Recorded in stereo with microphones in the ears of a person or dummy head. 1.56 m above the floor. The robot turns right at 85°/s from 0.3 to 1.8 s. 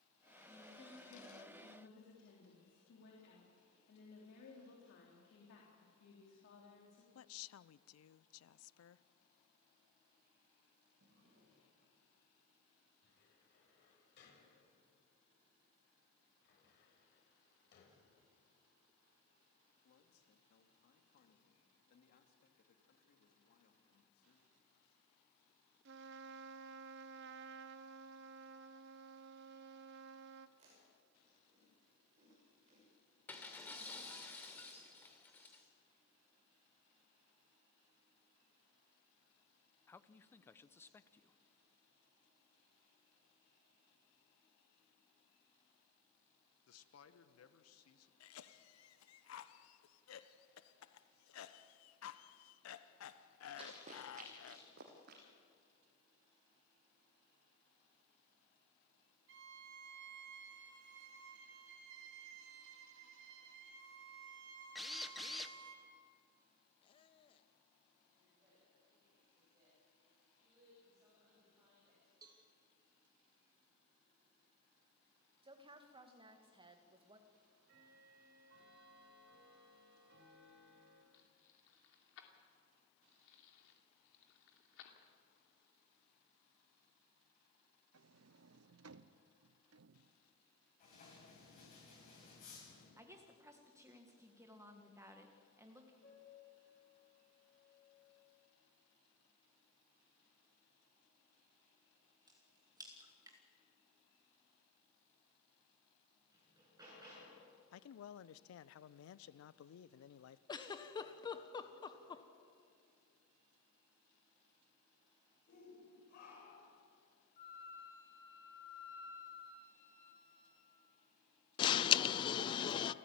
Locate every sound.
0.5 s a woman speaking: straight ahead, 3.5 m; by 7.0 s 115° left, 3.5 m
7.2 s a woman speaking: 75° left (ahead or behind), 0.7 m
11.0 s a drawer: 55° right (ahead or behind), 3.5 m
13.0 s a cupboard door: 55° left (ahead or behind), 7.5 m
19.8 s a man speaking: 55° left (ahead or behind), 2.5 m
25.9 s a trumpet: 60° right (ahead or behind), 0.7 m
30.6 s chewing: 35° right (ahead or behind), 6.5 m
33.3 s breaking glass: 10° left (ahead or behind), 2.5 m
39.9 s a man speaking: 15° left (ahead or behind), 0.7 m
46.7 s a man speaking: 80° left, 1.6 m
48.2 s a cough: 85° left, 1.0 m
53.6 s running footsteps: 30° right (ahead or behind), 3.5 m; by 55.2 s 60° right (ahead or behind), 4 m
59.3 s a violin: 75° right (ahead or behind), 2 m
64.8 s a drill: 5° right (ahead or behind), 1.3 m
66.8 s a squeak: 30° left (ahead or behind), 1.2 m
68.1 s a woman speaking: 20° right (ahead or behind), 8.5 m
72.2 s a cowbell: 25° right (ahead or behind), 3.5 m
75.4 s a woman speaking: 25° right (ahead or behind), 1.8 m
77.3 s ticking: 70° right (ahead or behind), 4 m
81.1 s keys jangling: 75° left (ahead or behind), 2.5 m
87.9 s a sliding door: 75° right (ahead or behind), 0.7 m
90.8 s writing: 50° left (ahead or behind), 9 m
93.0 s a woman speaking: 10° right (ahead or behind), 1.5 m
96.0 s a piano: 55° left (ahead or behind), 5.5 m
102.3 s a crack: 15° right (ahead or behind), 2.5 m
106.3 s hammering: 20° right (ahead or behind), 8.5 m
107.7 s a man speaking: 85° left, 0.7 m
110.5 s a giggle: 25° left (ahead or behind), 1.2 m
115.5 s a shout: 60° left (ahead or behind), 7 m
117.4 s a flute: 40° left (ahead or behind), 5.5 m
121.6 s an alarm: 20° left (ahead or behind), 0.6 m